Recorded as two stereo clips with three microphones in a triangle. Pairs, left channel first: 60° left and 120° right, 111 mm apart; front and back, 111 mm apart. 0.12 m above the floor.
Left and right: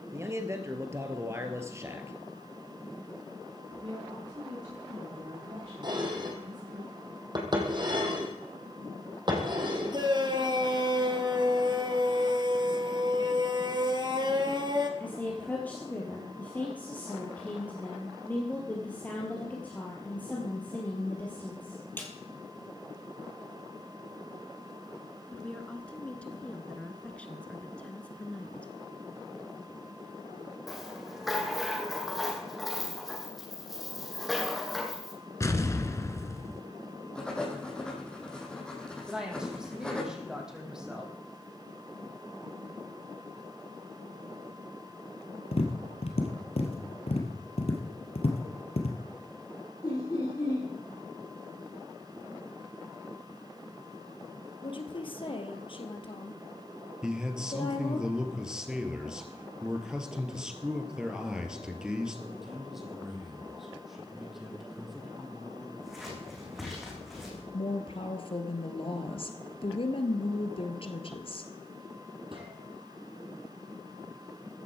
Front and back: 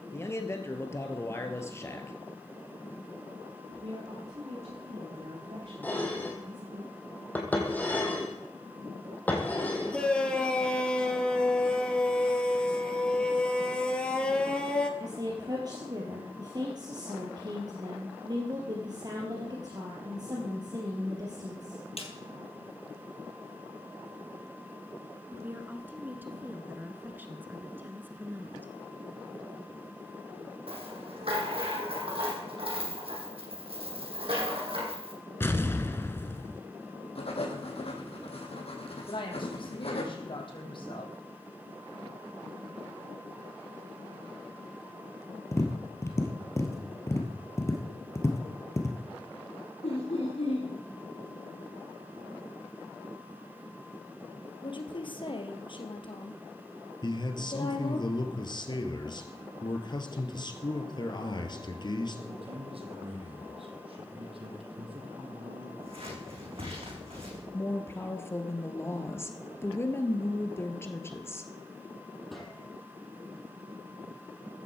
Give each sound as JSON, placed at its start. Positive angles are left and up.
{"t": 0.1, "sound": "a man speaking", "azimuth_deg": -60, "distance_m": 2.0}
{"t": 3.7, "sound": "a woman speaking", "azimuth_deg": -170, "distance_m": 7.0}
{"t": 5.8, "sound": "dishes clattering", "azimuth_deg": -75, "distance_m": 3.0}
{"t": 9.9, "sound": "a shout", "azimuth_deg": -80, "distance_m": 3.0}
{"t": 15.0, "sound": "a woman speaking", "azimuth_deg": 130, "distance_m": 3.5}
{"t": 22.0, "sound": "a snare drum", "azimuth_deg": -10, "distance_m": 3.5}
{"t": 25.3, "sound": "a woman speaking", "azimuth_deg": 125, "distance_m": 1.2}
{"t": 30.7, "sound": "a rattle", "azimuth_deg": 150, "distance_m": 5.0}
{"t": 35.4, "sound": "an explosion", "azimuth_deg": 40, "distance_m": 1.2}
{"t": 37.1, "sound": "writing", "azimuth_deg": -20, "distance_m": 4.5}
{"t": 39.1, "sound": "a woman speaking", "azimuth_deg": -35, "distance_m": 5.5}
{"t": 45.5, "sound": "tapping", "azimuth_deg": 60, "distance_m": 2.5}
{"t": 49.8, "sound": "laughter", "azimuth_deg": 5, "distance_m": 4.0}
{"t": 54.6, "sound": "a woman speaking", "azimuth_deg": 30, "distance_m": 3.0}
{"t": 57.0, "sound": "a man speaking", "azimuth_deg": -40, "distance_m": 3.0}
{"t": 62.3, "sound": "a man speaking", "azimuth_deg": 150, "distance_m": 3.5}
{"t": 65.8, "sound": "scissors", "azimuth_deg": 150, "distance_m": 6.5}
{"t": 67.5, "sound": "a woman speaking", "azimuth_deg": 60, "distance_m": 2.0}
{"t": 72.3, "sound": "a gunshot", "azimuth_deg": -90, "distance_m": 3.5}